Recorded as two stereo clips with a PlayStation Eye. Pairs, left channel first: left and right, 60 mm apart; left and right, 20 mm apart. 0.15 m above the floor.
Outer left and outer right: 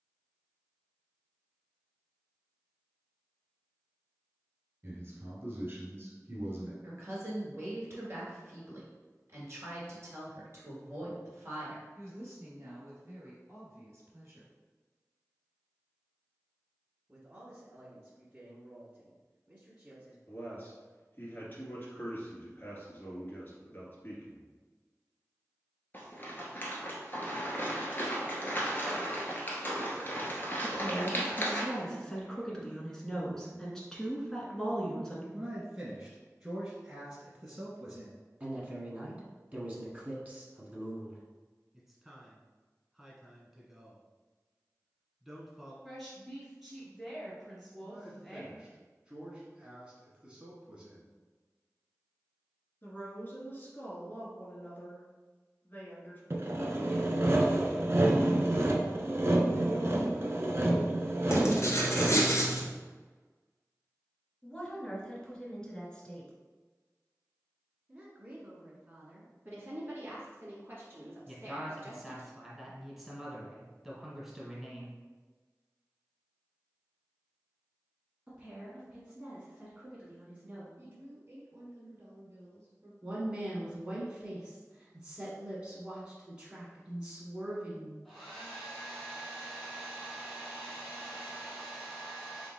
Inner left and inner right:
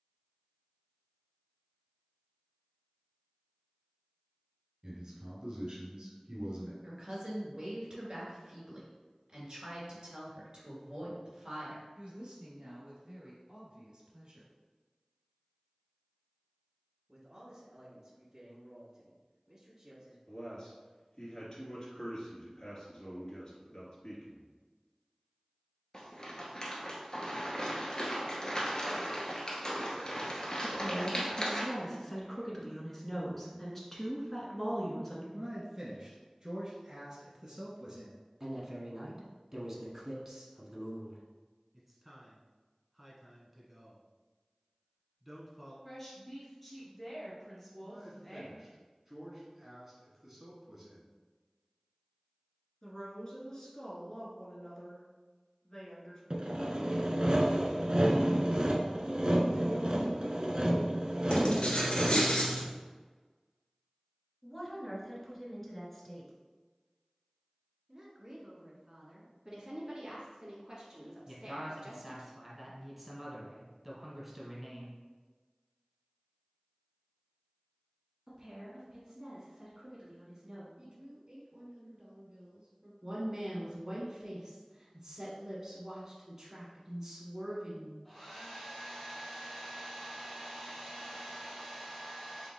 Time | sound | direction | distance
4.8 | a man speaking | 35° right (ahead or behind) | 1.7 m
6.8 | a woman speaking | 50° right (ahead or behind) | 2 m
11.9 | a woman speaking | 50° right (ahead or behind) | 1.9 m
17.1 | a man speaking | 30° right (ahead or behind) | 1.3 m
20.3 | a man speaking | 30° left (ahead or behind) | 1.8 m
25.9 | a rattle | 35° left (ahead or behind) | 1.4 m
30.6 | a woman speaking | 5° left (ahead or behind) | 1.3 m
35.3 | a man speaking | 20° right (ahead or behind) | 1.4 m
38.4 | a man speaking | 25° right (ahead or behind) | 1.1 m
41.7 | a man speaking | 5° right (ahead or behind) | 1.3 m
45.8 | a woman speaking | centre (ahead or behind) | 2 m
47.8 | a man speaking | 15° right (ahead or behind) | 1.4 m
52.8 | a woman speaking | 30° left (ahead or behind) | 1.8 m
56.3 | sawing | 45° right (ahead or behind) | 0.7 m
61.3 | writing | 55° left (ahead or behind) | 1.2 m
64.4 | a woman speaking | 10° left (ahead or behind) | 1.2 m
67.9 | a woman speaking | 35° right (ahead or behind) | 1.5 m
69.5 | a woman speaking | 40° right (ahead or behind) | 2 m
71.3 | a man speaking | 10° right (ahead or behind) | 1.5 m
78.3 | a woman speaking | 20° right (ahead or behind) | 1.3 m
80.8 | a woman speaking | 40° right (ahead or behind) | 1.6 m
83.0 | a woman speaking | 20° right (ahead or behind) | 1.1 m
88.0 | a hair dryer | centre (ahead or behind) | 1.6 m